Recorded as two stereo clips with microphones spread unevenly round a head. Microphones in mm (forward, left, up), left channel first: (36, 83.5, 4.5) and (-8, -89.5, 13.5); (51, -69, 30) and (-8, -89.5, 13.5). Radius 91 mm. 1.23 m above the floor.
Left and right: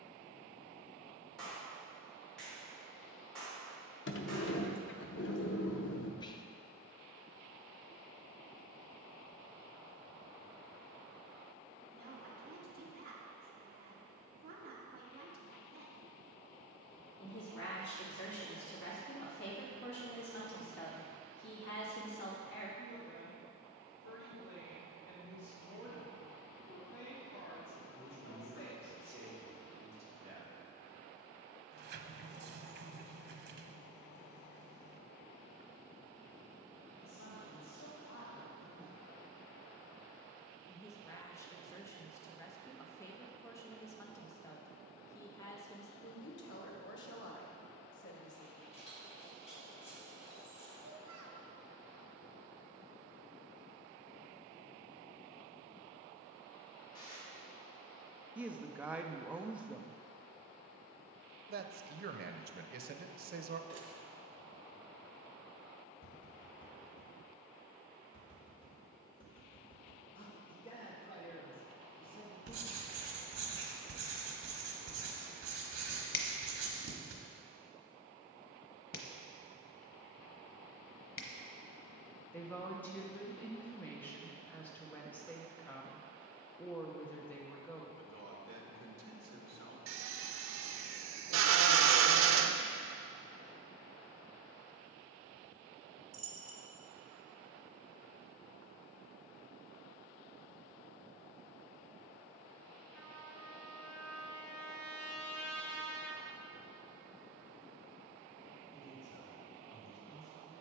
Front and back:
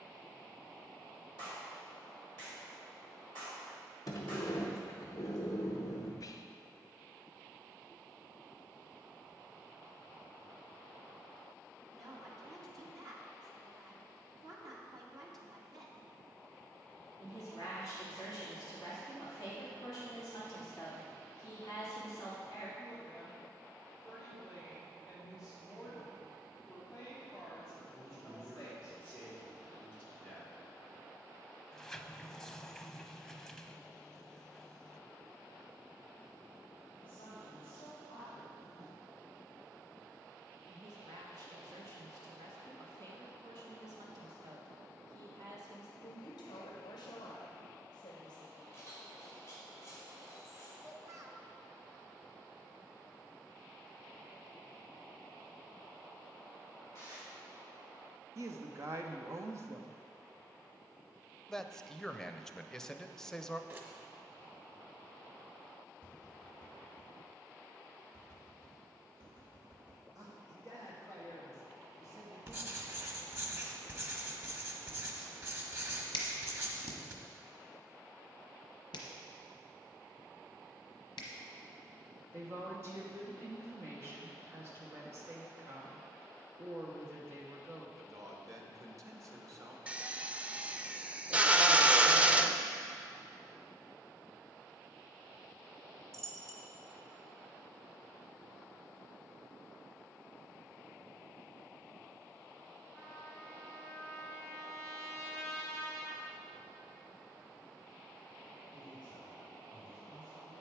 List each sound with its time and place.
1.4 s a clap: 165° left, 3 m
4.1 s a sliding door: 55° left, 0.7 m
6.2 s whispering: 25° left, 0.6 m
11.9 s a woman speaking: 150° right, 2 m
17.2 s a woman speaking: 110° left, 2.5 m
22.8 s a woman speaking: 110° left, 3 m
27.9 s a man speaking: straight behind, 3 m
31.7 s a sliding door: 65° right, 0.7 m
37.0 s a woman speaking: 70° left, 2 m
38.8 s a snare drum: 175° left, 1.4 m
40.7 s a woman speaking: 150° left, 1.0 m
46.0 s a woman speaking: 65° left, 1.4 m
48.7 s keys jangling: 135° left, 3 m
50.8 s a child speaking: 120° right, 1.4 m
57.0 s dishes clattering: 145° left, 2 m
58.4 s a woman speaking: 170° left, 0.6 m
61.5 s a man speaking: 70° right, 0.6 m
63.7 s crumpling: 110° right, 1.6 m
66.0 s tapping: 140° left, 1.6 m
70.2 s a man speaking: 140° left, 1.6 m
72.5 s writing: 110° right, 1.5 m
76.1 s a finger snap: 35° left, 1.0 m
82.3 s a woman speaking: 155° left, 1.0 m
88.0 s a man speaking: 125° right, 1.4 m
89.9 s a drill: 85° right, 0.5 m
96.1 s a dropped coin: 125° right, 1.0 m
102.9 s a trumpet: 110° left, 1.8 m
108.7 s a man speaking: 70° left, 2.5 m